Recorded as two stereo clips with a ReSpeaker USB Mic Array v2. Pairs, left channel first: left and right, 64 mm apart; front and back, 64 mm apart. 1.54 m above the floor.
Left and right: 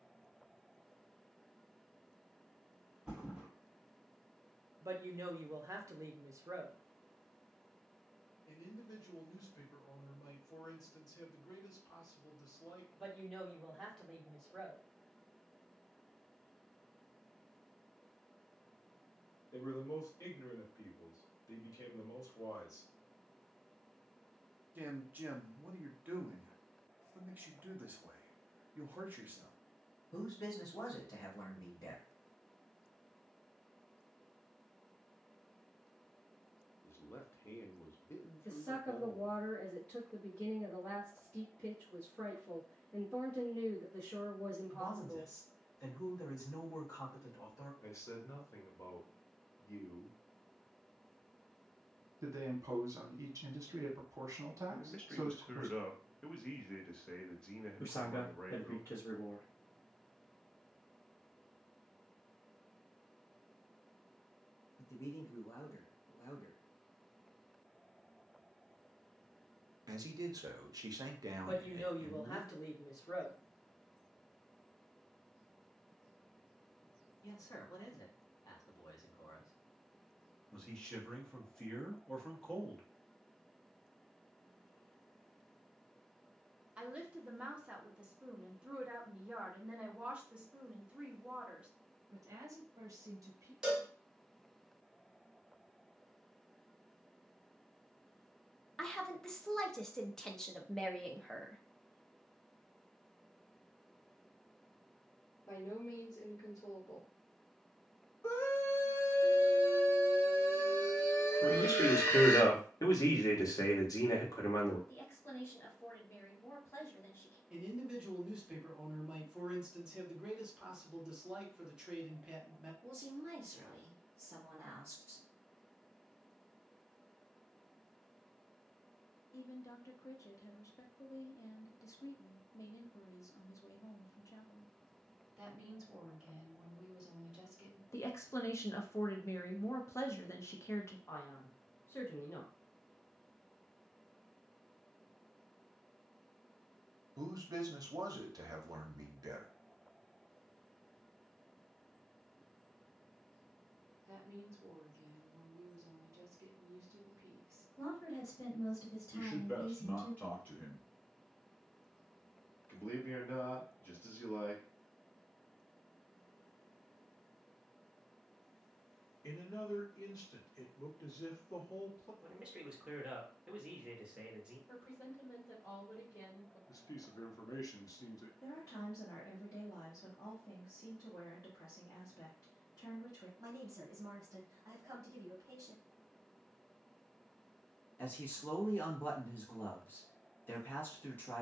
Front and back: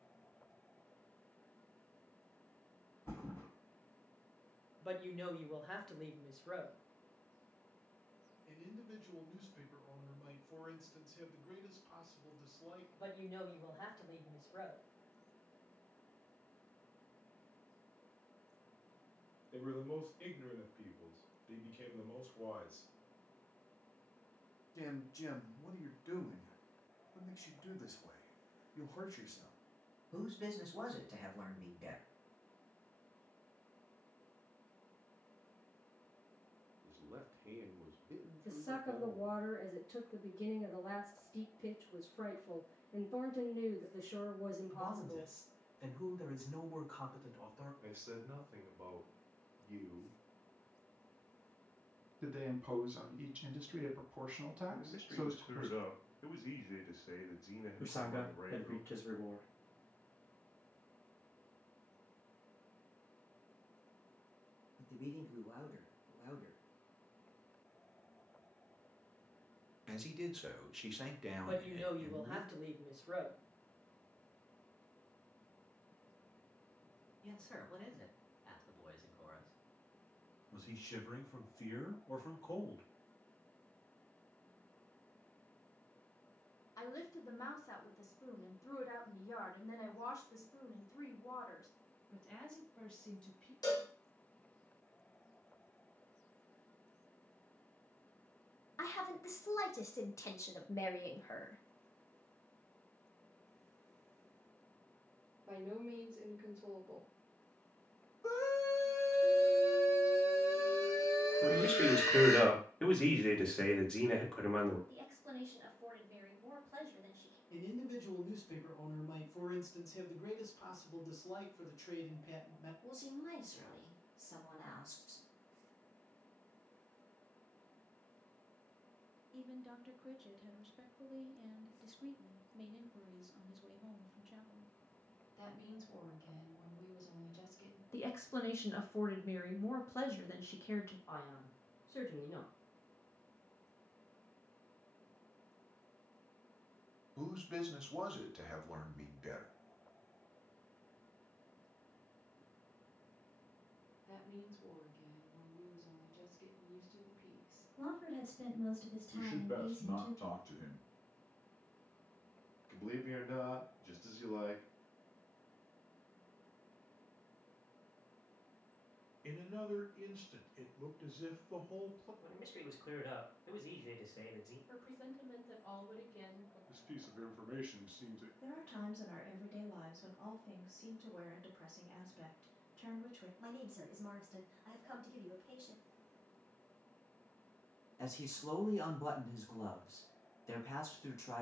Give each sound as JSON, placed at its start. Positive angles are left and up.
{"t": 3.1, "sound": "a thud", "azimuth_deg": -20, "distance_m": 1.8}
{"t": 4.8, "sound": "a woman speaking", "azimuth_deg": -85, "distance_m": 0.6}
{"t": 8.5, "sound": "a man speaking", "azimuth_deg": 85, "distance_m": 1.0}
{"t": 13.0, "sound": "a woman speaking", "azimuth_deg": 5, "distance_m": 1.3}
{"t": 19.5, "sound": "a man speaking", "azimuth_deg": 65, "distance_m": 1.2}
{"t": 24.8, "sound": "a man speaking", "azimuth_deg": -30, "distance_m": 0.6}
{"t": 30.1, "sound": "a man speaking", "azimuth_deg": 95, "distance_m": 1.0}
{"t": 36.8, "sound": "a man speaking", "azimuth_deg": 135, "distance_m": 0.5}
{"t": 38.5, "sound": "a woman speaking", "azimuth_deg": 20, "distance_m": 0.9}
{"t": 44.7, "sound": "a woman speaking", "azimuth_deg": 65, "distance_m": 1.1}
{"t": 47.8, "sound": "a man speaking", "azimuth_deg": 125, "distance_m": 0.7}
{"t": 52.2, "sound": "a man speaking", "azimuth_deg": -110, "distance_m": 0.8}
{"t": 54.7, "sound": "a man speaking", "azimuth_deg": 10, "distance_m": 0.7}
{"t": 57.8, "sound": "a man speaking", "azimuth_deg": 45, "distance_m": 0.9}
{"t": 64.8, "sound": "a man speaking", "azimuth_deg": 50, "distance_m": 0.8}
{"t": 69.9, "sound": "a man speaking", "azimuth_deg": -95, "distance_m": 0.5}
{"t": 71.4, "sound": "a woman speaking", "azimuth_deg": 100, "distance_m": 0.8}
{"t": 77.2, "sound": "a man speaking", "azimuth_deg": 75, "distance_m": 0.8}
{"t": 80.5, "sound": "a man speaking", "azimuth_deg": 10, "distance_m": 0.9}
{"t": 86.8, "sound": "a woman speaking", "azimuth_deg": -20, "distance_m": 0.8}
{"t": 92.1, "sound": "a woman speaking", "azimuth_deg": -75, "distance_m": 1.0}
{"t": 93.6, "sound": "a cowbell", "azimuth_deg": -15, "distance_m": 1.0}
{"t": 98.8, "sound": "a woman speaking", "azimuth_deg": 10, "distance_m": 0.5}
{"t": 105.5, "sound": "a woman speaking", "azimuth_deg": 115, "distance_m": 0.8}
{"t": 108.2, "sound": "a scream", "azimuth_deg": 40, "distance_m": 0.8}
{"t": 111.4, "sound": "a man speaking", "azimuth_deg": 75, "distance_m": 0.9}
{"t": 114.9, "sound": "a woman speaking", "azimuth_deg": 140, "distance_m": 1.0}
{"t": 117.5, "sound": "a man speaking", "azimuth_deg": -15, "distance_m": 0.9}
{"t": 122.8, "sound": "a woman speaking", "azimuth_deg": -30, "distance_m": 0.8}
{"t": 129.3, "sound": "a woman speaking", "azimuth_deg": 95, "distance_m": 0.5}
{"t": 135.4, "sound": "a woman speaking", "azimuth_deg": -10, "distance_m": 1.3}
{"t": 137.9, "sound": "a woman speaking", "azimuth_deg": 45, "distance_m": 0.5}
{"t": 141.1, "sound": "a man speaking", "azimuth_deg": 40, "distance_m": 0.6}
{"t": 147.2, "sound": "a man speaking", "azimuth_deg": -100, "distance_m": 0.6}
{"t": 154.1, "sound": "a woman speaking", "azimuth_deg": -40, "distance_m": 0.7}
{"t": 157.8, "sound": "a woman speaking", "azimuth_deg": 60, "distance_m": 1.6}
{"t": 159.1, "sound": "a man speaking", "azimuth_deg": 25, "distance_m": 1.3}
{"t": 162.7, "sound": "a man speaking", "azimuth_deg": 35, "distance_m": 1.1}
{"t": 169.2, "sound": "a man speaking", "azimuth_deg": 75, "distance_m": 1.3}
{"t": 172.2, "sound": "a man speaking", "azimuth_deg": -15, "distance_m": 0.9}
{"t": 174.7, "sound": "a woman speaking", "azimuth_deg": 55, "distance_m": 1.4}
{"t": 176.7, "sound": "a man speaking", "azimuth_deg": 110, "distance_m": 0.6}
{"t": 178.4, "sound": "a woman speaking", "azimuth_deg": 60, "distance_m": 0.8}
{"t": 183.4, "sound": "a woman speaking", "azimuth_deg": -100, "distance_m": 0.8}
{"t": 188.0, "sound": "a man speaking", "azimuth_deg": 30, "distance_m": 1.0}